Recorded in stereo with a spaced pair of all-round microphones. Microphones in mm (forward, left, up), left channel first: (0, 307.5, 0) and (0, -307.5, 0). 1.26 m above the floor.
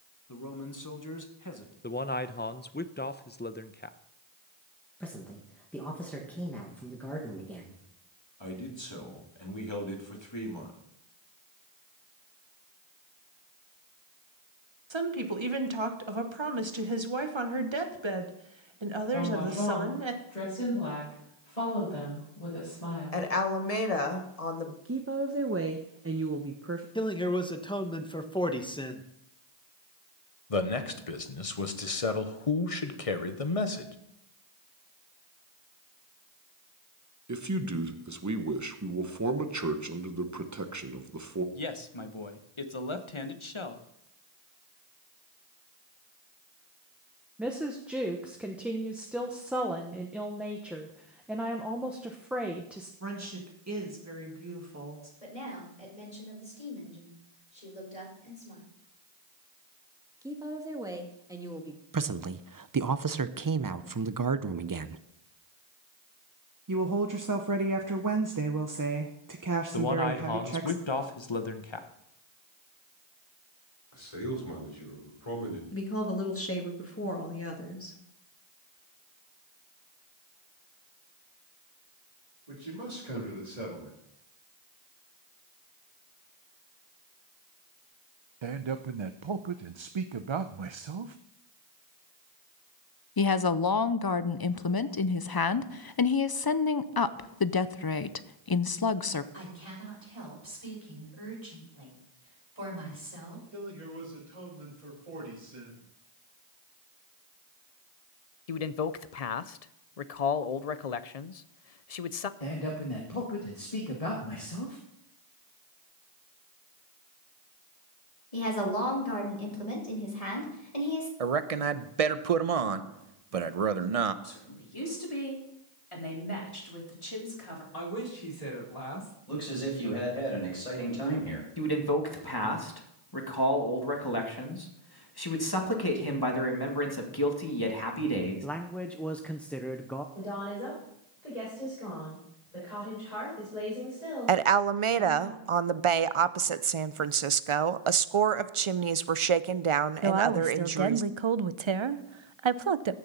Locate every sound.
0.3 s a man speaking: 30° left (ahead or behind), 1.4 m
1.8 s a man speaking: 15° left (ahead or behind), 0.5 m
5.0 s a man speaking: centre (ahead or behind), 1.7 m
8.4 s a man speaking: 40° left (ahead or behind), 2.5 m
14.9 s a woman speaking: 45° right (ahead or behind), 1.3 m
19.1 s a woman speaking: 85° left, 7 m
23.1 s a woman speaking: 65° left (ahead or behind), 1.5 m
24.9 s a woman speaking: 20° right (ahead or behind), 0.7 m
26.9 s a man speaking: 10° left (ahead or behind), 1.0 m
30.5 s a man speaking: 55° left (ahead or behind), 1.0 m
37.3 s a man speaking: 25° right (ahead or behind), 1.0 m
41.5 s a man speaking: 45° left (ahead or behind), 1.0 m
47.4 s a woman speaking: centre (ahead or behind), 1.0 m
53.0 s a woman speaking: 25° right (ahead or behind), 1.7 m
55.2 s a woman speaking: 75° left (ahead or behind), 5 m
60.2 s a woman speaking: 5° right (ahead or behind), 1.5 m
61.9 s a man speaking: 35° right (ahead or behind), 0.5 m
66.7 s a woman speaking: 30° right (ahead or behind), 0.8 m
69.7 s a man speaking: 45° left (ahead or behind), 0.9 m
73.9 s a man speaking: 60° left (ahead or behind), 3.5 m
75.7 s a woman speaking: 20° left (ahead or behind), 2.0 m
82.5 s a man speaking: 80° right, 3 m
88.4 s a man speaking: 50° right (ahead or behind), 0.5 m
93.2 s a woman speaking: 40° left (ahead or behind), 0.5 m
99.3 s a woman speaking: 45° right (ahead or behind), 6.5 m
103.5 s a man speaking: 60° right (ahead or behind), 5 m
108.5 s a man speaking: 65° left (ahead or behind), 0.7 m
112.4 s a man speaking: 65° left (ahead or behind), 1.8 m
118.3 s a woman speaking: 65° left (ahead or behind), 3 m
121.2 s a man speaking: 60° right (ahead or behind), 0.7 m
124.2 s a woman speaking: 50° left (ahead or behind), 4 m
127.7 s a man speaking: 70° left (ahead or behind), 4 m
129.3 s a man speaking: 70° left (ahead or behind), 6.5 m
131.6 s a man speaking: 35° left (ahead or behind), 1.8 m
138.4 s a man speaking: centre (ahead or behind), 0.7 m
140.2 s a woman speaking: 80° left, 4.5 m
144.3 s a woman speaking: 50° right (ahead or behind), 0.6 m
150.0 s a woman speaking: 50° right (ahead or behind), 0.5 m